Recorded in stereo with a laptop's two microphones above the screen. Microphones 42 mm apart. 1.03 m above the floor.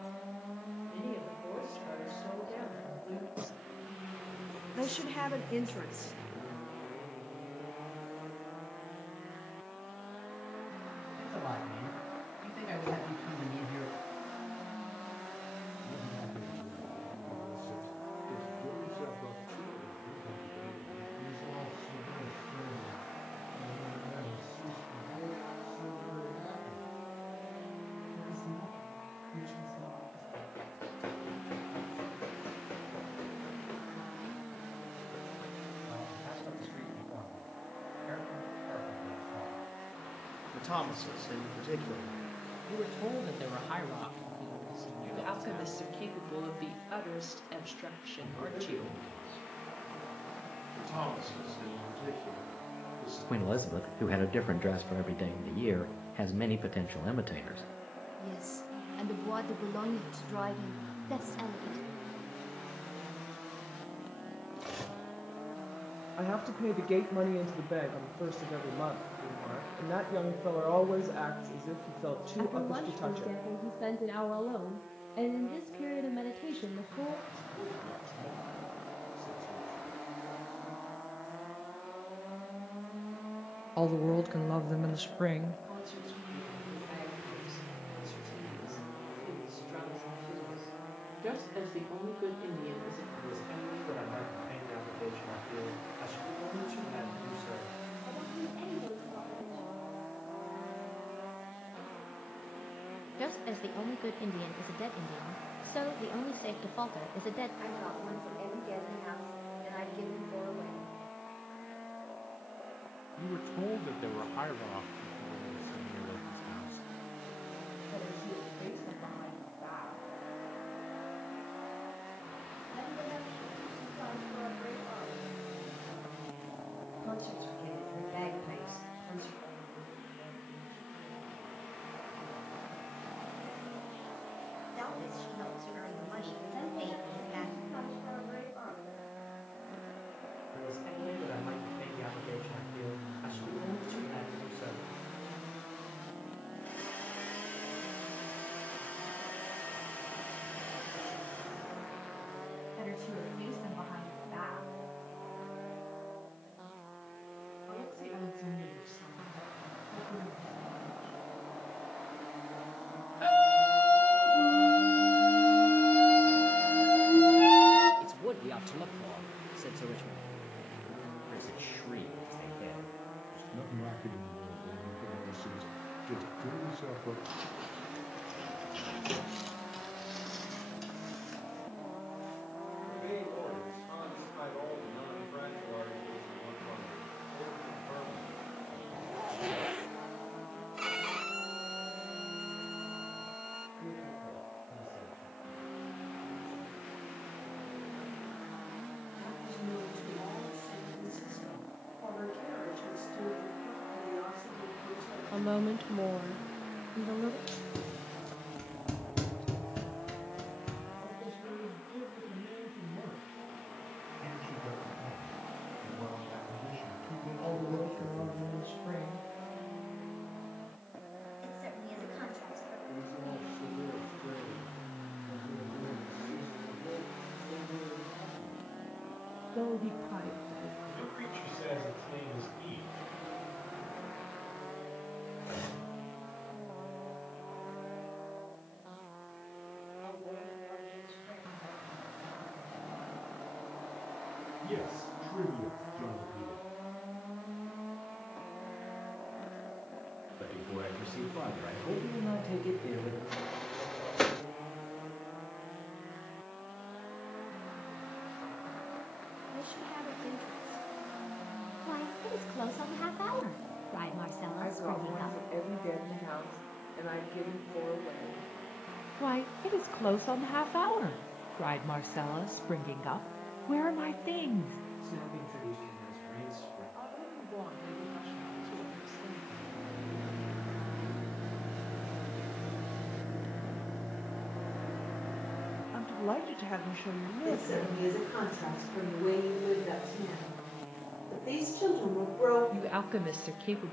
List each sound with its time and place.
0.9 s a woman speaking: 30° left (ahead or behind), 4.5 m
3.4 s tearing paper: 35° right (ahead or behind), 0.5 m
4.8 s a woman speaking: 15° left (ahead or behind), 1.0 m
11.2 s a man speaking: 15° left (ahead or behind), 8 m
12.9 s tapping: 60° left (ahead or behind), 3 m
15.8 s a man speaking: 65° left (ahead or behind), 3 m
21.1 s a man speaking: 35° left (ahead or behind), 7 m
28.1 s a man speaking: 10° right (ahead or behind), 8 m
30.3 s running footsteps: 65° left (ahead or behind), 4.5 m; by 35.5 s 55° left (ahead or behind), 1.8 m
35.9 s a man speaking: 10° right (ahead or behind), 6 m
40.5 s a man speaking: 20° left (ahead or behind), 1.7 m
42.7 s a man speaking: 5° right (ahead or behind), 1.6 m
45.0 s a woman speaking: centre (ahead or behind), 1.9 m
48.2 s a man speaking: 35° left (ahead or behind), 6.5 m
50.8 s a man speaking: centre (ahead or behind), 6 m
53.3 s a man speaking: 40° left (ahead or behind), 1.1 m
58.2 s a woman speaking: 5° left (ahead or behind), 1.1 m
64.6 s cutlery clinking: 5° right (ahead or behind), 1.6 m
66.2 s a woman speaking: 10° right (ahead or behind), 0.6 m
72.4 s a woman speaking: 20° left (ahead or behind), 1.1 m
77.2 s a man speaking: 20° left (ahead or behind), 5 m
83.8 s a woman speaking: centre (ahead or behind), 0.6 m
85.6 s a woman speaking: 10° right (ahead or behind), 7.5 m
91.2 s a woman speaking: 30° right (ahead or behind), 2.5 m
93.2 s a man speaking: 5° right (ahead or behind), 8.5 m
98.0 s a woman speaking: 15° right (ahead or behind), 2.5 m
103.2 s a woman speaking: 35° left (ahead or behind), 0.7 m
107.6 s a woman speaking: 15° left (ahead or behind), 3.5 m
113.2 s a man speaking: 60° left (ahead or behind), 0.7 m
117.9 s a woman speaking: 85° left, 5.5 m
122.7 s a woman speaking: centre (ahead or behind), 6.5 m
127.0 s a woman speaking: 45° left (ahead or behind), 6.5 m
129.4 s a woman speaking: 80° left, 5.5 m
134.8 s a woman speaking: 5° left (ahead or behind), 5 m
136.5 s a woman speaking: 35° left (ahead or behind), 3 m
140.5 s a man speaking: 35° left (ahead or behind), 4.5 m
146.6 s a blender: 45° left (ahead or behind), 1.2 m
152.8 s a woman speaking: 10° left (ahead or behind), 9 m
157.7 s a woman speaking: 15° left (ahead or behind), 8 m
163.2 s a scream: 45° left (ahead or behind), 2.0 m
168.0 s a man speaking: 20° right (ahead or behind), 0.7 m
171.3 s a man speaking: 60° left (ahead or behind), 1.7 m
173.5 s a man speaking: 10° right (ahead or behind), 1.2 m
177.2 s footsteps: 20° right (ahead or behind), 1.7 m; by 182.4 s 10° left (ahead or behind), 4 m
182.9 s a man speaking: 70° left (ahead or behind), 4.5 m
188.9 s a zipper: 25° right (ahead or behind), 0.5 m
190.8 s a violin: 15° right (ahead or behind), 0.6 m
193.8 s a man speaking: 85° left, 4.5 m
199.2 s a woman speaking: 30° left (ahead or behind), 6 m
205.3 s a woman speaking: 15° right (ahead or behind), 0.5 m
207.5 s tape being pulled: 20° left (ahead or behind), 3 m
211.0 s a man speaking: 20° right (ahead or behind), 8 m
214.2 s a man speaking: 25° right (ahead or behind), 6.5 m
217.4 s a woman speaking: 40° left (ahead or behind), 5 m
221.4 s a woman speaking: 10° right (ahead or behind), 5.5 m
222.9 s a man speaking: 65° left (ahead or behind), 2.5 m
229.5 s a woman speaking: 20° right (ahead or behind), 1.5 m
230.9 s a man speaking: 35° left (ahead or behind), 7 m
235.4 s cutlery clinking: 80° left, 2 m
240.0 s a woman speaking: 30° left (ahead or behind), 6 m
244.6 s a man speaking: 20° right (ahead or behind), 7 m
250.4 s a man speaking: 35° left (ahead or behind), 1.8 m
253.3 s a sliding door: 10° left (ahead or behind), 0.7 m
259.5 s a woman speaking: 35° right (ahead or behind), 1.3 m
261.9 s a woman speaking: 55° left (ahead or behind), 0.8 m
264.6 s a woman speaking: 70° left (ahead or behind), 1.9 m
269.2 s a woman speaking: 50° left (ahead or behind), 0.6 m
275.0 s a man speaking: centre (ahead or behind), 3.5 m
276.9 s a woman speaking: 10° right (ahead or behind), 3 m
279.5 s a microwave: 5° left (ahead or behind), 4.5 m
285.9 s a woman speaking: 40° left (ahead or behind), 1.2 m
287.4 s a woman speaking: 70° left (ahead or behind), 3.5 m
292.7 s a woman speaking: 35° right (ahead or behind), 1.0 m